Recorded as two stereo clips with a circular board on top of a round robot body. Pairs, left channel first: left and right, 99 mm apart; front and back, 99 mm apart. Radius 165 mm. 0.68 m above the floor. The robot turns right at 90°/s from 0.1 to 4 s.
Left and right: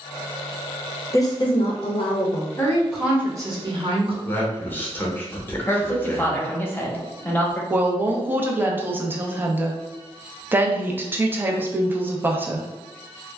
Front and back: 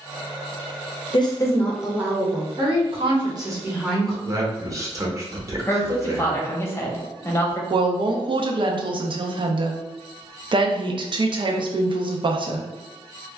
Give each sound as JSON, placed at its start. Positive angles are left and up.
{"t": 1.1, "sound": "a woman speaking", "azimuth_deg": 30, "distance_m": 0.9}
{"t": 2.6, "sound": "a woman speaking", "azimuth_deg": 145, "distance_m": 1.3}
{"t": 4.2, "sound": "a man speaking", "azimuth_deg": 150, "distance_m": 1.2}
{"t": 5.7, "sound": "a woman speaking", "azimuth_deg": 40, "distance_m": 1.0}
{"t": 7.7, "sound": "a woman speaking", "azimuth_deg": -155, "distance_m": 0.7}